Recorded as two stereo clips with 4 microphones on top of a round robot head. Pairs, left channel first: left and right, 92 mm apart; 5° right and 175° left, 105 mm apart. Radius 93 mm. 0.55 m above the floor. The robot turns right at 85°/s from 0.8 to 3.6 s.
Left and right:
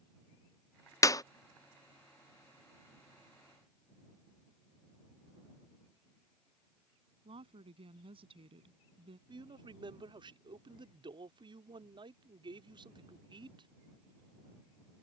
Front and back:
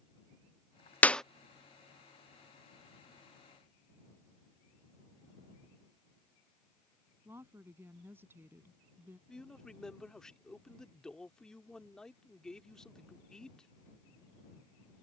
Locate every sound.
1.0 s a clap: 60° left; by 1.2 s 75° left
7.2 s a woman speaking: 115° right
9.3 s a man speaking: 90° right